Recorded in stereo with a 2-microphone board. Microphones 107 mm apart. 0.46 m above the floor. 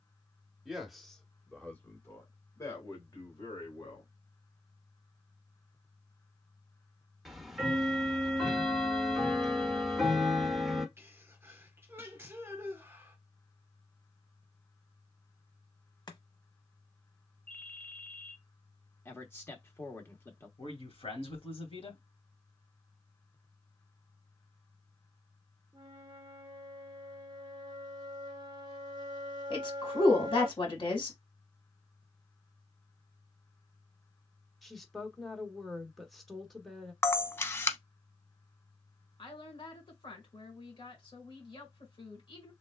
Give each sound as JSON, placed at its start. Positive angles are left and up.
{"t": 0.7, "sound": "a man speaking", "side_deg": -5, "distance_m": 1.2}
{"t": 7.2, "sound": "ticking", "side_deg": 0, "distance_m": 0.9}
{"t": 11.0, "sound": "a sneeze", "side_deg": -20, "distance_m": 1.4}
{"t": 16.1, "sound": "chopping", "side_deg": 40, "distance_m": 0.7}
{"t": 17.5, "sound": "a ringtone", "side_deg": 15, "distance_m": 1.1}
{"t": 19.1, "sound": "a man speaking", "side_deg": 20, "distance_m": 0.8}
{"t": 20.6, "sound": "a man speaking", "side_deg": 65, "distance_m": 2.0}
{"t": 25.7, "sound": "a flute", "side_deg": -40, "distance_m": 0.7}
{"t": 29.5, "sound": "a woman speaking", "side_deg": 55, "distance_m": 2.0}
{"t": 34.6, "sound": "a woman speaking", "side_deg": 0, "distance_m": 1.1}
{"t": 37.0, "sound": "a camera shutter", "side_deg": 25, "distance_m": 0.5}
{"t": 39.2, "sound": "a woman speaking", "side_deg": 55, "distance_m": 1.9}